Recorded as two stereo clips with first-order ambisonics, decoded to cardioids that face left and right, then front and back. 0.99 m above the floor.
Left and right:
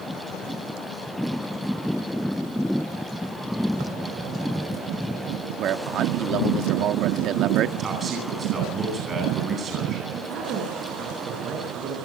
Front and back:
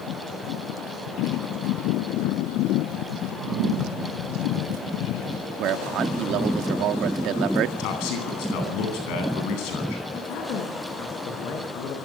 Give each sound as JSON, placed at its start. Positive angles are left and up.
{"t": 5.6, "sound": "a man speaking", "azimuth_deg": -135, "distance_m": 1.5}
{"t": 7.8, "sound": "a man speaking", "azimuth_deg": -25, "distance_m": 10.0}
{"t": 10.1, "sound": "a man speaking", "azimuth_deg": -40, "distance_m": 9.0}